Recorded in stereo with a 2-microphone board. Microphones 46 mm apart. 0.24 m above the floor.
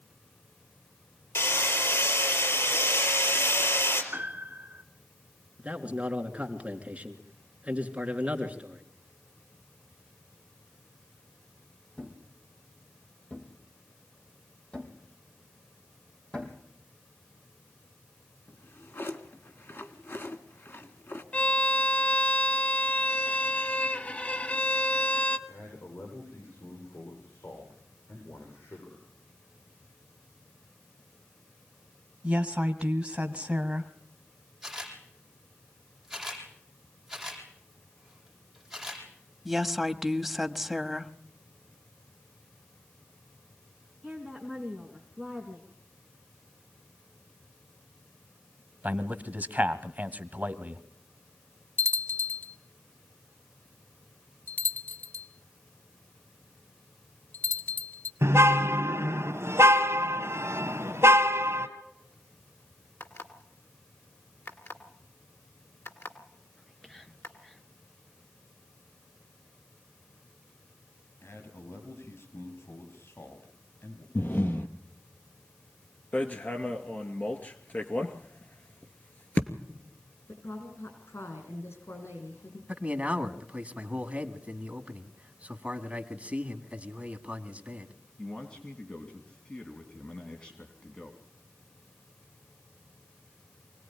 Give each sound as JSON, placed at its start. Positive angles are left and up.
{"t": 1.4, "sound": "hammering", "side_deg": 75, "distance_m": 4.5}
{"t": 4.1, "sound": "a piano", "side_deg": -50, "distance_m": 1.5}
{"t": 5.6, "sound": "a man speaking", "side_deg": -30, "distance_m": 3.5}
{"t": 12.0, "sound": "a thud", "side_deg": 20, "distance_m": 4.0}
{"t": 18.5, "sound": "a drawer", "side_deg": 60, "distance_m": 1.7}
{"t": 21.3, "sound": "a violin", "side_deg": 35, "distance_m": 1.0}
{"t": 25.5, "sound": "a man speaking", "side_deg": 75, "distance_m": 9.5}
{"t": 32.2, "sound": "a woman speaking", "side_deg": -25, "distance_m": 1.6}
{"t": 34.6, "sound": "a camera shutter", "side_deg": -5, "distance_m": 8.0}
{"t": 39.5, "sound": "a woman speaking", "side_deg": -5, "distance_m": 1.2}
{"t": 44.0, "sound": "a woman speaking", "side_deg": 0, "distance_m": 3.0}
{"t": 48.8, "sound": "a man speaking", "side_deg": -35, "distance_m": 1.5}
{"t": 51.8, "sound": "a bell", "side_deg": 40, "distance_m": 1.0}
{"t": 58.2, "sound": "a car horn", "side_deg": -80, "distance_m": 2.0}
{"t": 63.0, "sound": "an alarm clock", "side_deg": 70, "distance_m": 2.0}
{"t": 66.6, "sound": "whispering", "side_deg": 5, "distance_m": 3.0}
{"t": 71.2, "sound": "a man speaking", "side_deg": 75, "distance_m": 6.0}
{"t": 74.2, "sound": "breathing", "side_deg": 50, "distance_m": 1.4}
{"t": 76.1, "sound": "hammering", "side_deg": 40, "distance_m": 2.5}
{"t": 80.3, "sound": "a woman speaking", "side_deg": 80, "distance_m": 9.5}
{"t": 82.7, "sound": "a man speaking", "side_deg": -30, "distance_m": 1.9}
{"t": 88.2, "sound": "a man speaking", "side_deg": 25, "distance_m": 2.5}